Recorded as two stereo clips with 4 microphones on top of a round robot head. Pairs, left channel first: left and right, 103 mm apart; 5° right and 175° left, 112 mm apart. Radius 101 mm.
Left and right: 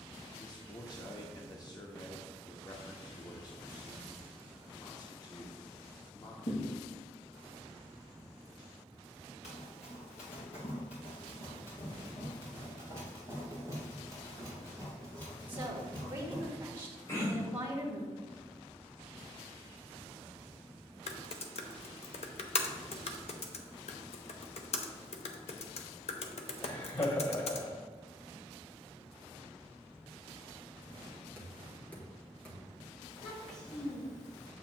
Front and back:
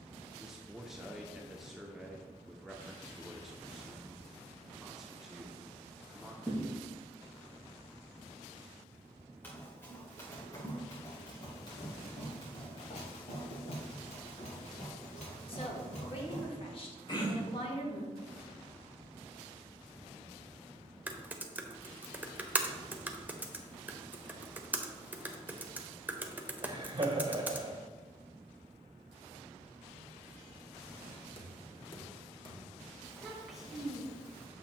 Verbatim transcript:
This foresight and this survey with reference to what is constitute democracy. So, great and refreshed in a quieter room.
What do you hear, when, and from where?
0.4 s a man speaking: 90° left, 1.0 m
6.5 s a thud: 70° left, 2.5 m
9.4 s running footsteps: 65° left, 2.5 m; by 16.5 s 10° left, 4.5 m
15.5 s a woman speaking: 25° right, 1.7 m
17.1 s throat clearing: 35° left, 2 m
21.1 s typing on a keyboard: 100° left, 0.9 m
26.6 s laughter: 125° left, 2 m
31.4 s knocking: 15° left, 1.6 m
33.1 s a child speaking: 85° left, 3 m